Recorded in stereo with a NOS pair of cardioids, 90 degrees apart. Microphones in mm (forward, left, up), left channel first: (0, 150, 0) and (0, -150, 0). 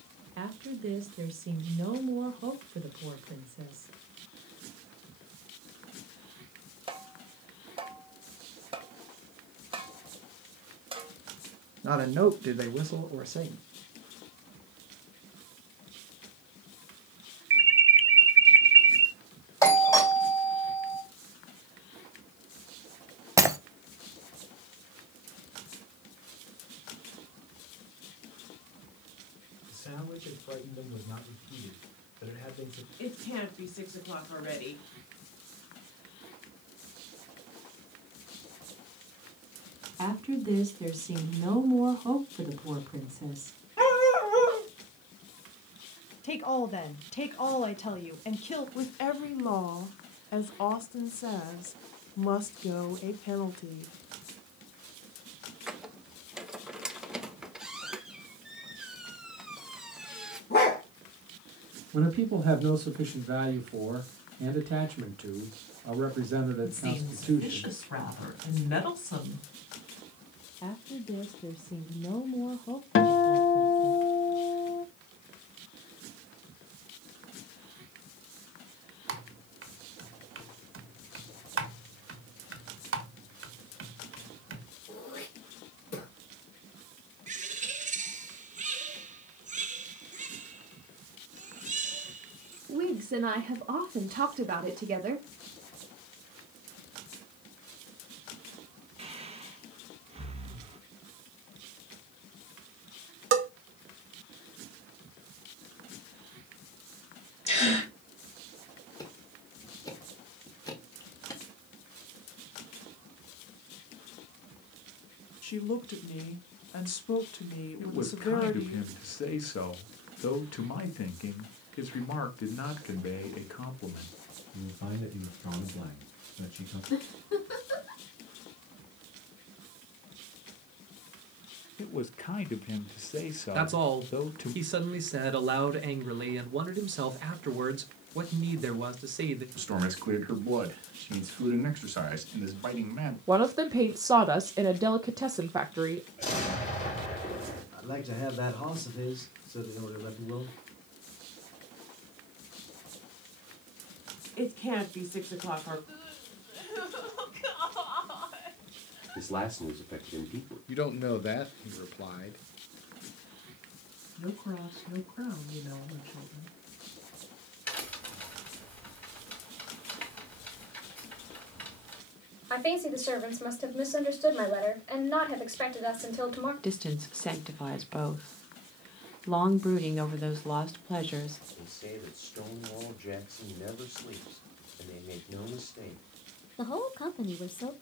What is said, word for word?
After this, there seemed no more hope for the poor princess. Not a note did they whistle or sing. The sound which had frightened them was not repeated, but it had been... It can't be six o'clock already. After this, there seemed no more hope for the poor princess. Take all, then. Take all, I tell you, and kill... With every law, as Austen says, must go a penalty. When a people have no sufficient value for and attachment to a representative Seems constitution... vicious, rather, and meddlesome. After this, there seemed no more hope for the poor princess. Wiggs and I have often talked about it together. She looked at me and spoke to me with a severity. It was kind of him to say so, though to my thinking, his remark did not convey a compliment. You will find that you have drawn a blank, that she comes. It was kind of him to say so. That's all, though to... He suddenly said aloud angrily and wondered himself afterwards what need there was to say that... Storm has cleared her blood. She needs food and exercise, and is biting mad. One of them paints sawdust in a delicatessen factory. I'd like to have that horse of his, said the Lord of Leavenworth. It can't be six o'clock or... Oh, God! This last news affected him deeply. You don't know that, he replied. No cross, no crown, you know, my children. I fancy the servants must have misunderstood my letter, and not have expected us until tomorrow. Distance sanctifies both. Long brooding over those lost pleasures. They say that Stonewall Jackson never sleeps, and they make no mistake. The whole company was so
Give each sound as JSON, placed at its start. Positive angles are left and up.
{"t": 0.4, "sound": "a woman speaking", "azimuth_deg": -45, "distance_m": 1.2}
{"t": 6.9, "sound": "tapping", "azimuth_deg": -15, "distance_m": 0.8}
{"t": 11.8, "sound": "a man speaking", "azimuth_deg": -45, "distance_m": 0.6}
{"t": 17.5, "sound": "an alarm", "azimuth_deg": -45, "distance_m": 0.6}
{"t": 19.6, "sound": "a doorbell", "azimuth_deg": 10, "distance_m": 2.5}
{"t": 23.4, "sound": "breaking glass", "azimuth_deg": -10, "distance_m": 0.6}
{"t": 29.7, "sound": "a man speaking", "azimuth_deg": 60, "distance_m": 3.5}
{"t": 33.0, "sound": "a woman speaking", "azimuth_deg": 60, "distance_m": 2.5}
{"t": 40.0, "sound": "a woman speaking", "azimuth_deg": -10, "distance_m": 1.9}
{"t": 43.8, "sound": "a dog barking", "azimuth_deg": 15, "distance_m": 2.0}
{"t": 46.2, "sound": "a woman speaking", "azimuth_deg": 25, "distance_m": 1.0}
{"t": 48.8, "sound": "a woman speaking", "azimuth_deg": 70, "distance_m": 0.8}
{"t": 55.7, "sound": "a squeak", "azimuth_deg": 0, "distance_m": 0.5}
{"t": 60.5, "sound": "a dog barking", "azimuth_deg": 35, "distance_m": 1.8}
{"t": 61.9, "sound": "a man speaking", "azimuth_deg": -50, "distance_m": 1.2}
{"t": 66.6, "sound": "a woman speaking", "azimuth_deg": 60, "distance_m": 3.5}
{"t": 70.6, "sound": "a woman speaking", "azimuth_deg": 15, "distance_m": 0.7}
{"t": 73.0, "sound": "a guitar", "azimuth_deg": 45, "distance_m": 0.8}
{"t": 79.1, "sound": "typing on a keyboard", "azimuth_deg": -45, "distance_m": 1.1}
{"t": 84.9, "sound": "throat clearing", "azimuth_deg": 60, "distance_m": 2.5}
{"t": 87.3, "sound": "a bird", "azimuth_deg": -25, "distance_m": 0.6}
{"t": 92.7, "sound": "a woman speaking", "azimuth_deg": -30, "distance_m": 0.9}
{"t": 99.0, "sound": "breathing", "azimuth_deg": -20, "distance_m": 0.8}
{"t": 103.3, "sound": "a bell", "azimuth_deg": -45, "distance_m": 0.9}
{"t": 107.5, "sound": "a gasp", "azimuth_deg": 20, "distance_m": 3.0}
{"t": 109.0, "sound": "ticking", "azimuth_deg": 10, "distance_m": 1.5}
{"t": 115.4, "sound": "a woman speaking", "azimuth_deg": 55, "distance_m": 1.1}
{"t": 117.8, "sound": "a man speaking", "azimuth_deg": 55, "distance_m": 1.3}
{"t": 124.5, "sound": "a man speaking", "azimuth_deg": 60, "distance_m": 3.5}
{"t": 126.9, "sound": "a giggle", "azimuth_deg": 70, "distance_m": 2.5}
{"t": 131.8, "sound": "a man speaking", "azimuth_deg": 25, "distance_m": 0.8}
{"t": 133.5, "sound": "a man speaking", "azimuth_deg": -40, "distance_m": 0.8}
{"t": 139.6, "sound": "a man speaking", "azimuth_deg": -65, "distance_m": 1.2}
{"t": 143.3, "sound": "a woman speaking", "azimuth_deg": -10, "distance_m": 0.6}
{"t": 146.2, "sound": "an explosion", "azimuth_deg": 25, "distance_m": 2.5}
{"t": 147.7, "sound": "a man speaking", "azimuth_deg": 15, "distance_m": 2.0}
{"t": 154.4, "sound": "a woman speaking", "azimuth_deg": 5, "distance_m": 2.5}
{"t": 155.9, "sound": "crying", "azimuth_deg": 10, "distance_m": 3.0}
{"t": 159.2, "sound": "a man speaking", "azimuth_deg": 15, "distance_m": 1.7}
{"t": 160.7, "sound": "a man speaking", "azimuth_deg": 40, "distance_m": 0.7}
{"t": 164.2, "sound": "a woman speaking", "azimuth_deg": 65, "distance_m": 4.0}
{"t": 167.7, "sound": "a crack", "azimuth_deg": 5, "distance_m": 2.0}
{"t": 172.5, "sound": "a woman speaking", "azimuth_deg": 10, "distance_m": 2.5}
{"t": 176.6, "sound": "a woman speaking", "azimuth_deg": 5, "distance_m": 0.9}
{"t": 181.6, "sound": "a man speaking", "azimuth_deg": 30, "distance_m": 3.0}
{"t": 186.6, "sound": "a woman speaking", "azimuth_deg": 15, "distance_m": 0.7}